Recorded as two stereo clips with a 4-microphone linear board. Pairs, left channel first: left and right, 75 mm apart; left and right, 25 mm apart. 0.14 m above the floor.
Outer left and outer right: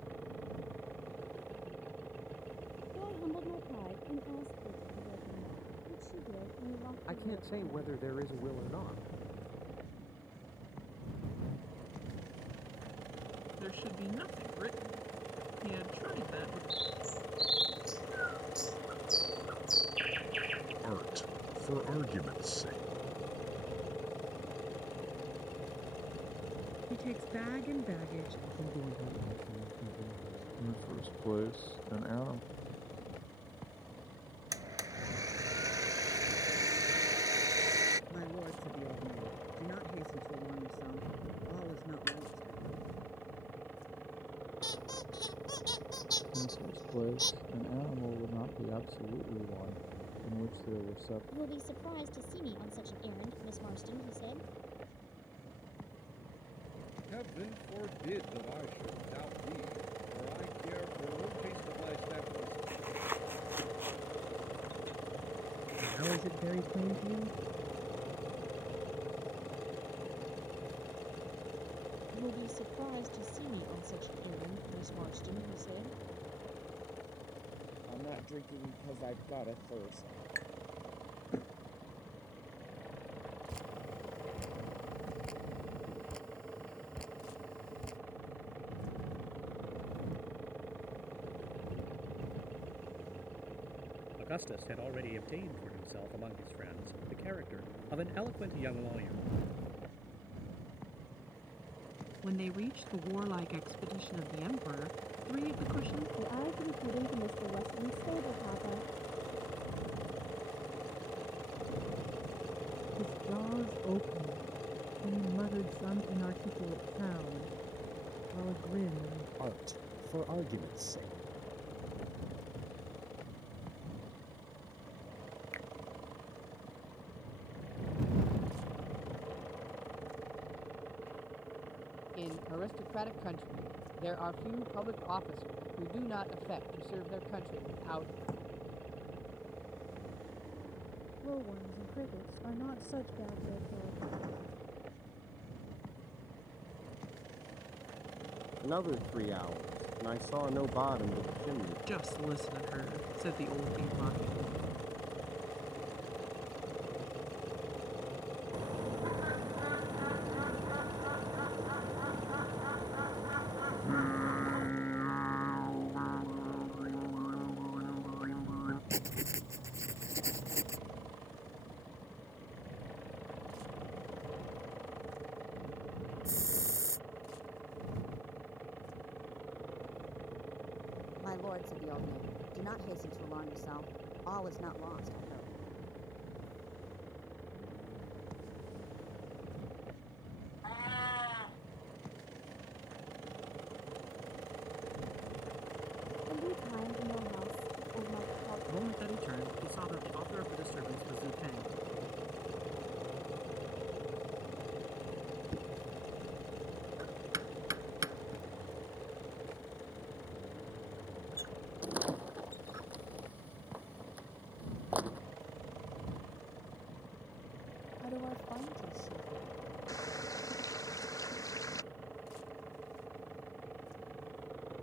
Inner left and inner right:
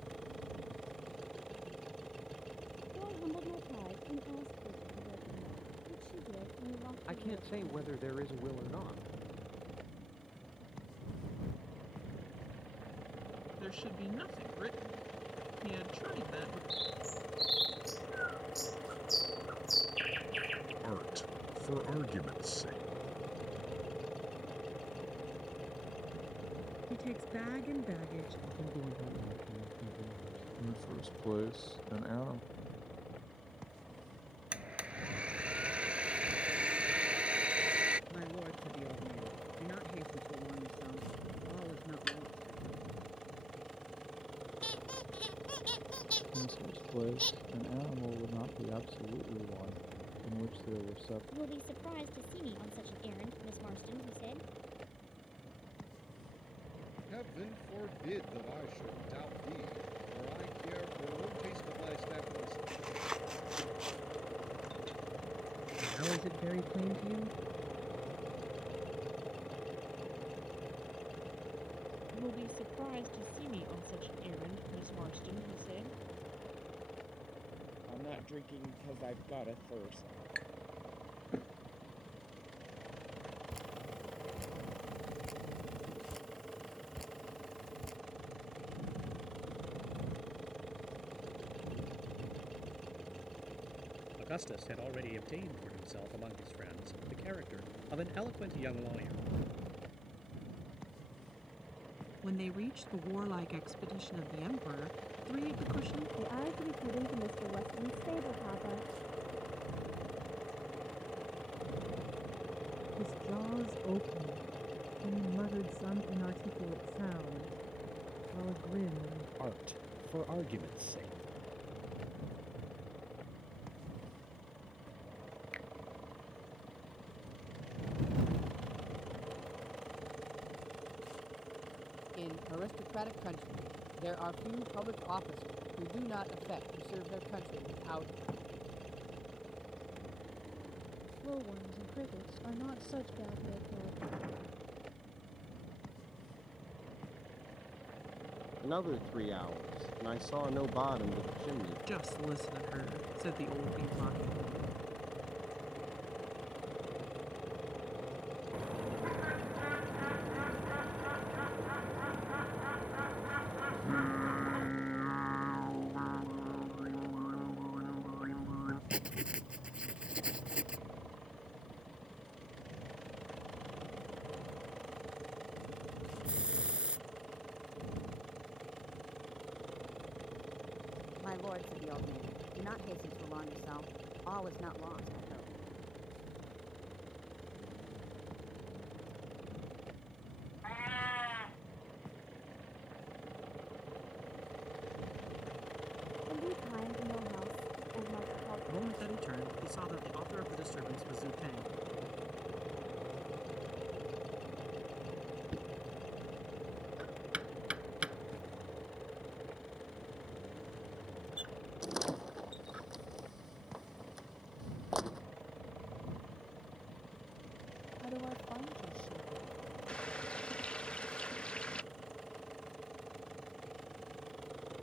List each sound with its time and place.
3.0 s a woman speaking: 15° left (ahead or behind); by 8.0 s 55° left (ahead or behind)
7.1 s a man speaking: 50° left (ahead or behind)
13.6 s a woman speaking: 30° right (ahead or behind)
16.7 s a bird: 10° right (ahead or behind)
20.8 s a man speaking: centre (ahead or behind)
26.9 s a woman speaking: 5° left (ahead or behind)
28.5 s a man speaking: 55° left (ahead or behind)
30.6 s a man speaking: 20° left (ahead or behind)
34.5 s a blender: 55° right (ahead or behind)
38.1 s a woman speaking: 50° left (ahead or behind)
42.1 s a snare drum: 40° left (ahead or behind)
44.6 s a squeak: 65° left (ahead or behind)
46.3 s a man speaking: 50° left (ahead or behind)
51.3 s a woman speaking: 70° left (ahead or behind)
57.1 s a man speaking: 25° left (ahead or behind)
62.7 s tearing paper: 30° right (ahead or behind)
65.8 s a man speaking: 40° right (ahead or behind)
72.1 s a woman speaking: 65° right (ahead or behind)
77.9 s a woman speaking: 45° left (ahead or behind)
80.3 s tapping: 40° left (ahead or behind)
83.5 s dripping: 10° left (ahead or behind)
94.2 s a man speaking: 25° right (ahead or behind)
102.2 s a woman speaking: 20° right (ahead or behind)
106.2 s a woman speaking: 85° left
113.0 s a woman speaking: 15° left (ahead or behind)
119.4 s a man speaking: 60° right (ahead or behind)
125.5 s a finger snap: 35° left (ahead or behind)
132.2 s a man speaking: 10° left (ahead or behind)
138.2 s a drawer: 45° left (ahead or behind)
141.2 s a woman speaking: 35° left (ahead or behind)
144.0 s a gunshot: 65° right (ahead or behind)
148.6 s a man speaking: 30° right (ahead or behind)
151.9 s a woman speaking: centre (ahead or behind)
158.5 s a bird: 70° right (ahead or behind)
163.7 s singing: 30° left (ahead or behind)
168.9 s writing: 45° right (ahead or behind)
176.2 s a hiss: 45° right (ahead or behind)
181.2 s a woman speaking: 60° left (ahead or behind)
190.6 s a cat meowing: 85° left
196.3 s a woman speaking: 55° left (ahead or behind)
198.7 s a man speaking: 25° right (ahead or behind)
205.5 s knocking: 50° right (ahead or behind)
211.8 s a door slam: 20° right (ahead or behind)
218.0 s a woman speaking: 45° left (ahead or behind)
219.9 s a running tap: 50° left (ahead or behind)